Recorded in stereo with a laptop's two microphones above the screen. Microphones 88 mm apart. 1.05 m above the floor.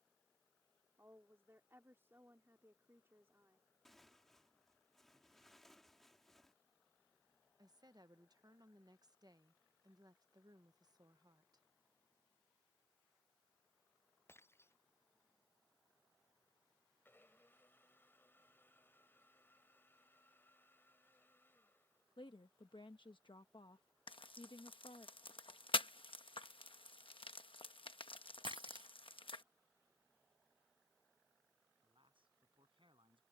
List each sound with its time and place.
1.0 s a woman speaking: 25° right (ahead or behind)
3.9 s tearing paper: 5° left (ahead or behind)
7.6 s a woman speaking: 50° right (ahead or behind)
14.3 s breaking glass: 30° left (ahead or behind)
17.1 s a blender: 25° left (ahead or behind)
22.2 s a woman speaking: 65° left (ahead or behind)
24.1 s frying: 75° left (ahead or behind)
28.4 s breaking glass: 75° right (ahead or behind)
31.8 s a man speaking: 70° right (ahead or behind)